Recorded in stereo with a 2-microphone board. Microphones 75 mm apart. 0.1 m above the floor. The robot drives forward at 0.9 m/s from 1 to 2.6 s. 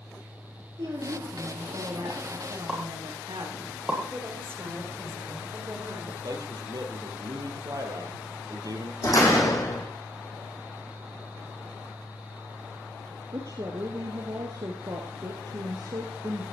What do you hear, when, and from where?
0.8 s a woman speaking: 75° right (ahead or behind), 7 m; by 3.7 s 65° right (ahead or behind), 7.5 m
2.7 s a pop: 10° right (ahead or behind), 8.5 m
4.1 s a woman speaking: 30° right (ahead or behind), 5.5 m
6.1 s a man speaking: 55° right (ahead or behind), 3.5 m
9.0 s a door slam: 45° left (ahead or behind), 2.5 m
13.3 s a woman speaking: 55° right (ahead or behind), 2.5 m